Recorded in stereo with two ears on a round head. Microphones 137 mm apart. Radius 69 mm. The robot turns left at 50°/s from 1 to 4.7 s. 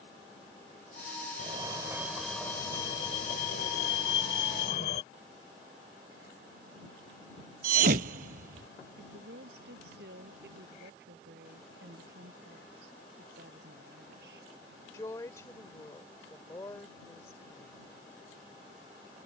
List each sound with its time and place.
1.4 s a fire alarm: 135° right; by 5.0 s 55° left
7.6 s a thud: 60° right (ahead or behind)
9.0 s a woman speaking: 80° right
14.9 s a woman speaking: 20° left (ahead or behind)